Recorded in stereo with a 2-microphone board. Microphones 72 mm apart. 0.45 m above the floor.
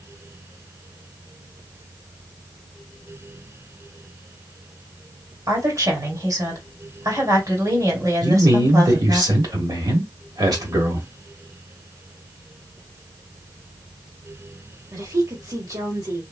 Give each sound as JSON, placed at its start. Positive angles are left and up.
{"t": 5.5, "sound": "a woman speaking", "side_deg": -55, "distance_m": 2.0}
{"t": 8.2, "sound": "a man speaking", "side_deg": -65, "distance_m": 1.5}
{"t": 14.9, "sound": "a woman speaking", "side_deg": -55, "distance_m": 1.8}